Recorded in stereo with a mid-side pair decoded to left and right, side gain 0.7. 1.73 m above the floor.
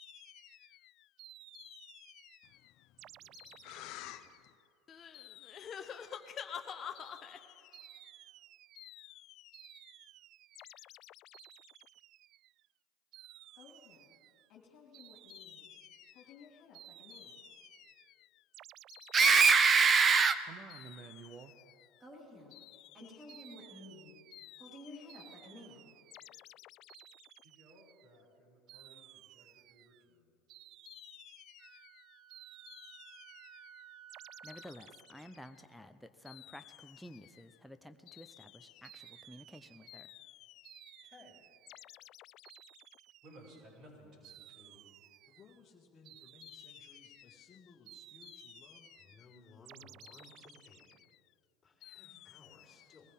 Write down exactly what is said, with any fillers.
Hold him and tell him what you need, holding your head up like a man. Come on, Emmanuel. Go to him and tell him what you need, holding your head up like a man. He galloped back and the party dejectedly returned. Nevertheless, I am bound to add that some practical geniuses have attempted to establish actual communication with her. Kay. Wemos had nothing to say to. The rose has been for many centuries a symbol of spiritual love. No longer wanting to think. A half hour still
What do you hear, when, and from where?
2.4 s breathing: 60° left, 0.6 m
4.9 s crying: 35° left, 0.9 m
13.6 s a woman speaking: 55° left, 2 m
19.1 s a scream: 30° right, 0.8 m
20.4 s a man speaking: 45° right, 0.8 m
22.0 s a woman speaking: 20° right, 5 m
27.4 s a man speaking: 65° right, 6.5 m
31.6 s a flute: 45° right, 1.0 m
34.4 s a man speaking: straight ahead, 0.6 m
41.0 s a man speaking: 25° left, 4 m
43.2 s a man speaking: 50° right, 7.5 m
45.3 s a man speaking: 25° left, 2.0 m
49.0 s a man speaking: 15° left, 4 m